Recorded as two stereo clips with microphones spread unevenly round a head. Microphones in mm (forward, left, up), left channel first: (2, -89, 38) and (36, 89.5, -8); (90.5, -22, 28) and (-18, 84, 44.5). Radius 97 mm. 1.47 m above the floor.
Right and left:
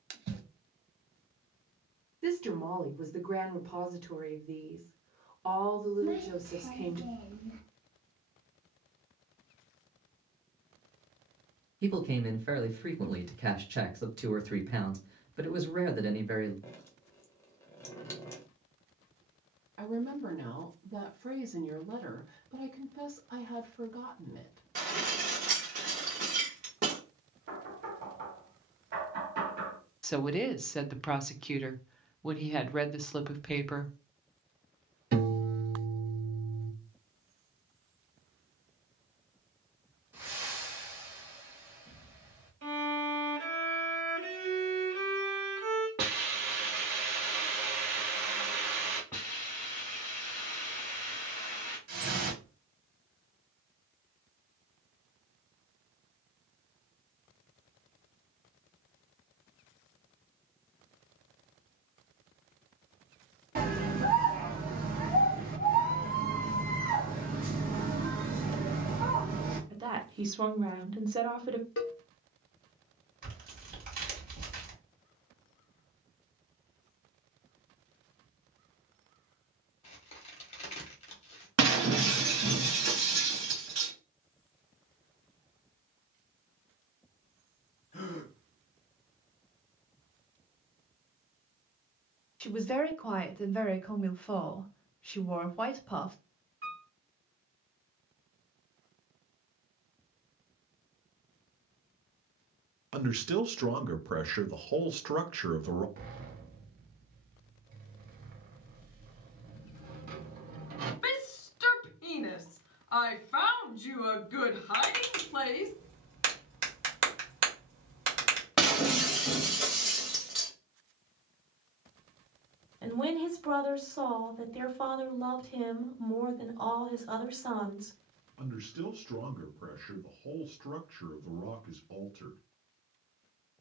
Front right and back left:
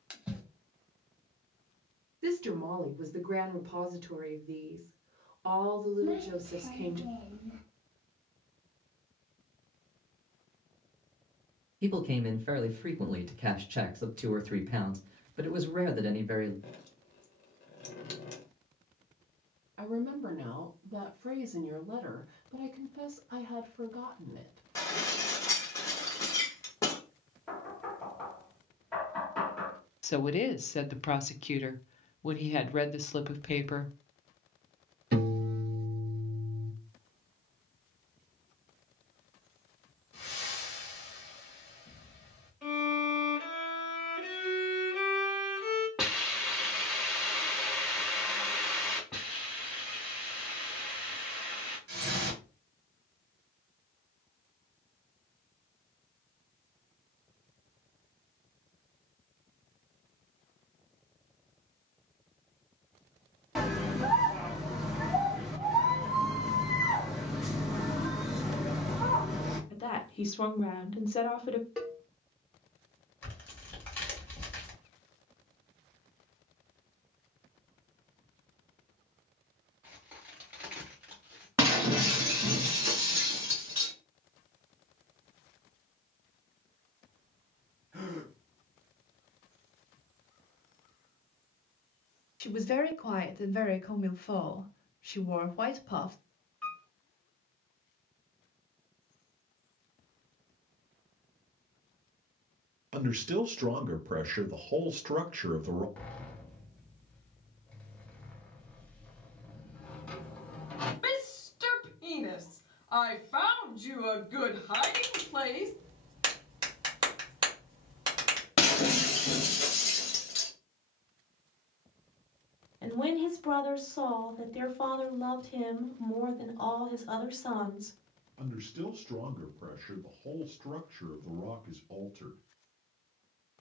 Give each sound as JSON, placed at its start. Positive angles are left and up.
{"t": 0.1, "sound": "a splash", "azimuth_deg": 65, "distance_m": 0.5}
{"t": 2.2, "sound": "a woman speaking", "azimuth_deg": 140, "distance_m": 0.9}
{"t": 6.0, "sound": "a child speaking", "azimuth_deg": 125, "distance_m": 0.8}
{"t": 11.8, "sound": "a man speaking", "azimuth_deg": 105, "distance_m": 1.2}
{"t": 16.6, "sound": "dripping", "azimuth_deg": -60, "distance_m": 0.7}
{"t": 19.8, "sound": "a woman speaking", "azimuth_deg": 130, "distance_m": 0.6}
{"t": 24.8, "sound": "dishes clattering", "azimuth_deg": 30, "distance_m": 1.1}
{"t": 27.5, "sound": "knocking", "azimuth_deg": 45, "distance_m": 1.0}
{"t": 30.0, "sound": "a woman speaking", "azimuth_deg": -5, "distance_m": 0.5}
{"t": 35.1, "sound": "a piano", "azimuth_deg": 115, "distance_m": 1.0}
{"t": 40.1, "sound": "breathing", "azimuth_deg": -10, "distance_m": 0.9}
{"t": 42.6, "sound": "a violin", "azimuth_deg": 50, "distance_m": 1.8}
{"t": 46.0, "sound": "a hiss", "azimuth_deg": 50, "distance_m": 1.2}
{"t": 49.1, "sound": "a hiss", "azimuth_deg": -135, "distance_m": 1.4}
{"t": 51.9, "sound": "dripping", "azimuth_deg": 125, "distance_m": 1.0}
{"t": 63.5, "sound": "a scream", "azimuth_deg": 45, "distance_m": 1.2}
{"t": 69.7, "sound": "a woman speaking", "azimuth_deg": 10, "distance_m": 0.7}
{"t": 71.8, "sound": "a cowbell", "azimuth_deg": -130, "distance_m": 0.6}
{"t": 73.2, "sound": "tearing paper", "azimuth_deg": 35, "distance_m": 1.7}
{"t": 79.8, "sound": "a crack", "azimuth_deg": -145, "distance_m": 0.8}
{"t": 81.6, "sound": "breaking glass", "azimuth_deg": 75, "distance_m": 1.9}
{"t": 87.9, "sound": "a gasp", "azimuth_deg": -140, "distance_m": 0.8}
{"t": 92.4, "sound": "a woman speaking", "azimuth_deg": -20, "distance_m": 0.7}
{"t": 96.6, "sound": "a piano", "azimuth_deg": 40, "distance_m": 1.5}
{"t": 102.9, "sound": "a man speaking", "azimuth_deg": 105, "distance_m": 0.5}
{"t": 106.0, "sound": "a sliding door", "azimuth_deg": 40, "distance_m": 0.7}
{"t": 111.0, "sound": "a shout", "azimuth_deg": -105, "distance_m": 0.6}
{"t": 114.7, "sound": "tapping", "azimuth_deg": 95, "distance_m": 1.4}
{"t": 118.6, "sound": "breaking glass", "azimuth_deg": -30, "distance_m": 0.9}
{"t": 122.8, "sound": "a woman speaking", "azimuth_deg": 15, "distance_m": 1.4}
{"t": 128.4, "sound": "a man speaking", "azimuth_deg": 80, "distance_m": 0.8}